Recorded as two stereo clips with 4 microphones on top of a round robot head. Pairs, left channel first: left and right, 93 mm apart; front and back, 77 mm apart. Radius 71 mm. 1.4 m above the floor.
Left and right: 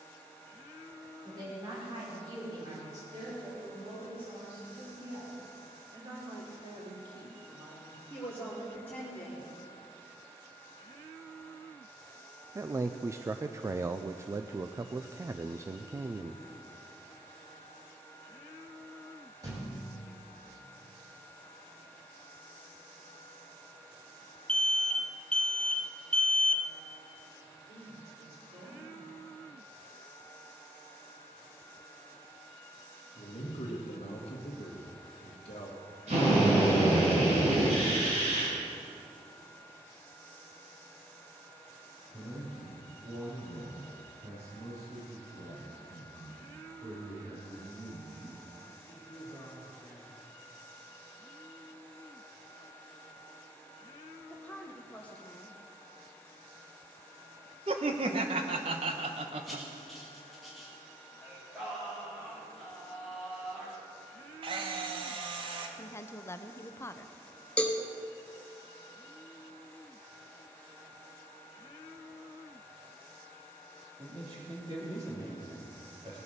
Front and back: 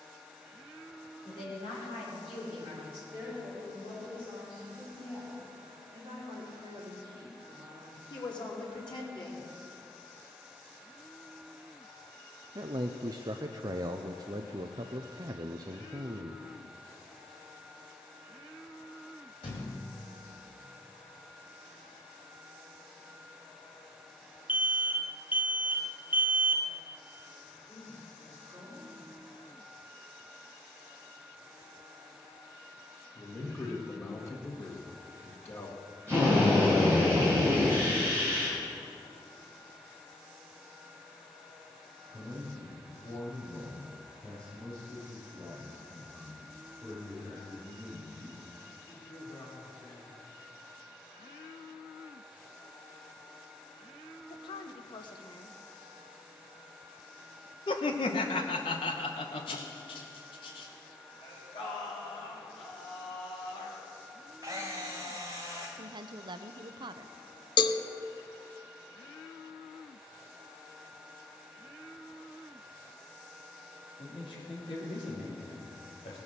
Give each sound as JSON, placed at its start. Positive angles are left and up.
{"t": 1.2, "sound": "a woman speaking", "azimuth_deg": -35, "distance_m": 3.5}
{"t": 3.1, "sound": "a woman speaking", "azimuth_deg": -45, "distance_m": 5.5}
{"t": 5.9, "sound": "a woman speaking", "azimuth_deg": -135, "distance_m": 3.0}
{"t": 8.1, "sound": "a woman speaking", "azimuth_deg": 10, "distance_m": 3.5}
{"t": 12.6, "sound": "a man speaking", "azimuth_deg": -150, "distance_m": 0.5}
{"t": 19.4, "sound": "a thud", "azimuth_deg": -30, "distance_m": 2.5}
{"t": 24.5, "sound": "an alarm", "azimuth_deg": 155, "distance_m": 0.8}
{"t": 27.4, "sound": "a woman speaking", "azimuth_deg": -95, "distance_m": 4.5}
{"t": 33.1, "sound": "a man speaking", "azimuth_deg": 50, "distance_m": 1.7}
{"t": 36.1, "sound": "a drill", "azimuth_deg": -80, "distance_m": 5.0}
{"t": 42.1, "sound": "a man speaking", "azimuth_deg": -60, "distance_m": 5.5}
{"t": 48.9, "sound": "a man speaking", "azimuth_deg": 25, "distance_m": 3.0}
{"t": 54.3, "sound": "a woman speaking", "azimuth_deg": 10, "distance_m": 1.0}
{"t": 57.7, "sound": "laughter", "azimuth_deg": -45, "distance_m": 0.9}
{"t": 59.5, "sound": "writing", "azimuth_deg": 0, "distance_m": 1.6}
{"t": 61.2, "sound": "singing", "azimuth_deg": -10, "distance_m": 3.0}
{"t": 64.4, "sound": "a camera shutter", "azimuth_deg": -115, "distance_m": 1.2}
{"t": 65.8, "sound": "a woman speaking", "azimuth_deg": 155, "distance_m": 0.6}
{"t": 67.6, "sound": "a cowbell", "azimuth_deg": 10, "distance_m": 0.6}
{"t": 74.0, "sound": "a man speaking", "azimuth_deg": -30, "distance_m": 3.5}